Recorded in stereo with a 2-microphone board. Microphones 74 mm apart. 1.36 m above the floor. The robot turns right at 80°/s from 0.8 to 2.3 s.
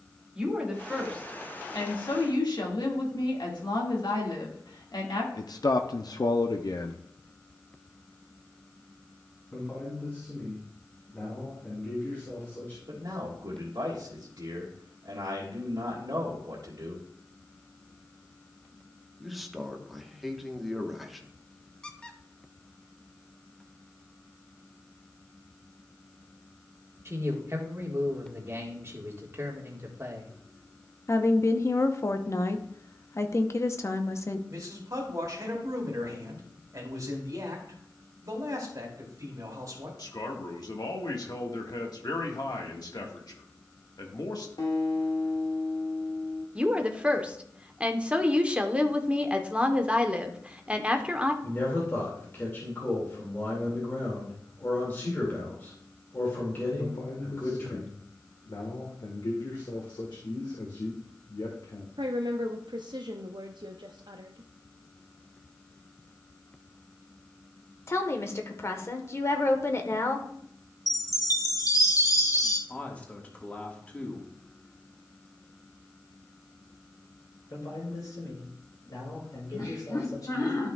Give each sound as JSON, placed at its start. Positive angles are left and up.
{"t": 0.3, "sound": "a woman speaking", "azimuth_deg": -10, "distance_m": 1.9}
{"t": 5.4, "sound": "a man speaking", "side_deg": 60, "distance_m": 0.5}
{"t": 9.5, "sound": "a man speaking", "side_deg": 25, "distance_m": 3.0}
{"t": 12.9, "sound": "a man speaking", "side_deg": -65, "distance_m": 1.9}
{"t": 19.2, "sound": "a man speaking", "side_deg": 0, "distance_m": 1.1}
{"t": 21.8, "sound": "a squeak", "side_deg": 10, "distance_m": 0.8}
{"t": 27.1, "sound": "a man speaking", "side_deg": -35, "distance_m": 1.6}
{"t": 31.1, "sound": "a woman speaking", "side_deg": 40, "distance_m": 0.8}
{"t": 34.5, "sound": "a man speaking", "side_deg": -50, "distance_m": 2.5}
{"t": 40.0, "sound": "a man speaking", "side_deg": 60, "distance_m": 1.5}
{"t": 44.6, "sound": "a guitar", "side_deg": 60, "distance_m": 1.3}
{"t": 46.5, "sound": "a woman speaking", "side_deg": -15, "distance_m": 0.9}
{"t": 51.4, "sound": "a man speaking", "side_deg": 30, "distance_m": 2.0}
{"t": 56.8, "sound": "a man speaking", "side_deg": 70, "distance_m": 1.4}
{"t": 62.0, "sound": "a woman speaking", "side_deg": -80, "distance_m": 0.5}
{"t": 67.9, "sound": "a woman speaking", "side_deg": 35, "distance_m": 1.2}
{"t": 70.9, "sound": "a chime", "side_deg": 45, "distance_m": 0.9}
{"t": 72.7, "sound": "a man speaking", "side_deg": 20, "distance_m": 1.6}
{"t": 77.5, "sound": "a man speaking", "side_deg": 55, "distance_m": 5.0}
{"t": 79.5, "sound": "laughter", "side_deg": 50, "distance_m": 1.3}